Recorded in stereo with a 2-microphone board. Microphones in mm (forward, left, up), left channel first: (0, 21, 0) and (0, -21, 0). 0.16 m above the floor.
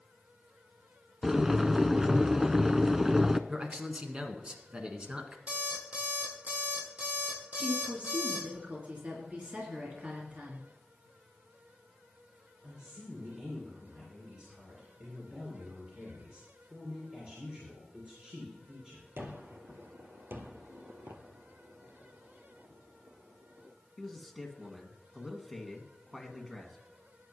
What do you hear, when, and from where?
1.2 s boiling: 10° right (ahead or behind), 0.5 m
3.5 s a man speaking: 25° right (ahead or behind), 1.6 m
5.5 s an alarm clock: 40° right (ahead or behind), 2.5 m
7.5 s a woman speaking: 40° right (ahead or behind), 2.5 m
12.6 s a woman speaking: 25° right (ahead or behind), 3 m
19.2 s a gunshot: 75° right (ahead or behind), 1.2 m
24.0 s a man speaking: centre (ahead or behind), 1.5 m